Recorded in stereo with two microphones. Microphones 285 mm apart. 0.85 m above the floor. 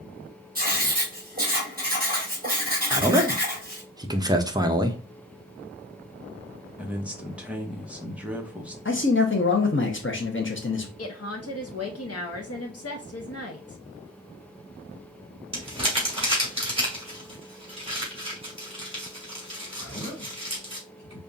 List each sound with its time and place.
0.6 s writing: 30° right (ahead or behind), 2 m
2.9 s a man speaking: 15° right (ahead or behind), 0.6 m
6.8 s a man speaking: 5° right (ahead or behind), 0.9 m
8.8 s a man speaking: 45° left (ahead or behind), 0.7 m
11.0 s a woman speaking: 55° left (ahead or behind), 0.7 m
15.5 s crumpling: 20° right (ahead or behind), 2.5 m
19.8 s a man speaking: 15° right (ahead or behind), 3 m